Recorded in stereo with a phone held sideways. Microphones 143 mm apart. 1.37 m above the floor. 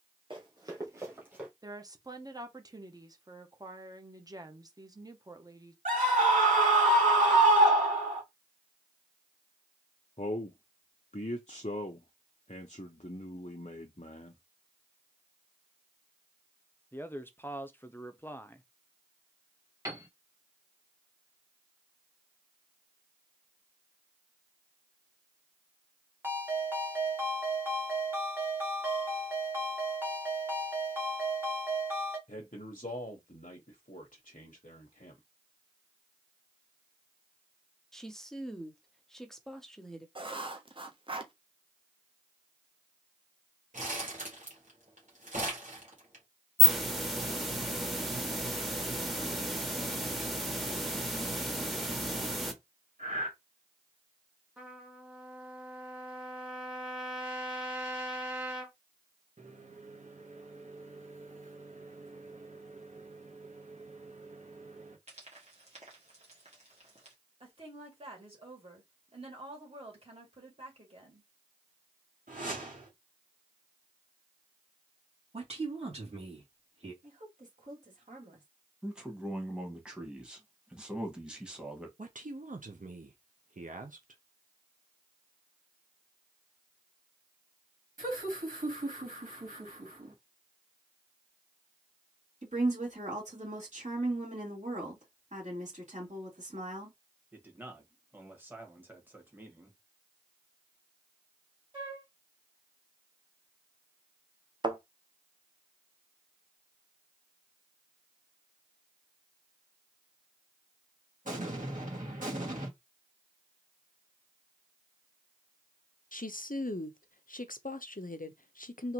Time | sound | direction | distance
0.3 | running footsteps | 35° right (ahead or behind) | 1.8 m
1.6 | a woman speaking | 25° right (ahead or behind) | 0.8 m
5.8 | a scream | 65° right (ahead or behind) | 2.5 m
10.2 | a man speaking | 50° left (ahead or behind) | 0.6 m
16.9 | a man speaking | 15° left (ahead or behind) | 0.6 m
19.9 | a piano | 25° right (ahead or behind) | 1.5 m
26.2 | a ringtone | 15° right (ahead or behind) | 2 m
32.3 | a man speaking | 60° left (ahead or behind) | 0.9 m
37.9 | a woman speaking | 5° left (ahead or behind) | 0.8 m
40.1 | writing | 35° right (ahead or behind) | 0.8 m
43.7 | crumpling | 60° right (ahead or behind) | 2 m
46.6 | a hiss | centre (ahead or behind) | 1.2 m
53.0 | breathing | 65° right (ahead or behind) | 2 m
54.6 | a trumpet | 5° right (ahead or behind) | 2.0 m
59.4 | a microwave | 55° right (ahead or behind) | 1.2 m
65.1 | frying | 50° right (ahead or behind) | 1.9 m
67.4 | a woman speaking | 40° right (ahead or behind) | 2.5 m
72.3 | a whoosh | 70° right (ahead or behind) | 1.9 m
75.3 | a man speaking | 45° right (ahead or behind) | 2.5 m
77.0 | a woman speaking | 60° right (ahead or behind) | 2.5 m
78.8 | a man speaking | 5° right (ahead or behind) | 1.6 m
82.0 | a man speaking | 65° right (ahead or behind) | 0.7 m
88.0 | laughter | 70° right (ahead or behind) | 2.5 m
92.4 | a woman speaking | 55° right (ahead or behind) | 2.5 m
97.3 | a man speaking | 15° right (ahead or behind) | 1.7 m
101.7 | a flute | 30° right (ahead or behind) | 1.9 m
104.6 | a thud | 30° right (ahead or behind) | 0.8 m
111.2 | an explosion | 65° right (ahead or behind) | 2.0 m
116.1 | a woman speaking | 70° left (ahead or behind) | 0.5 m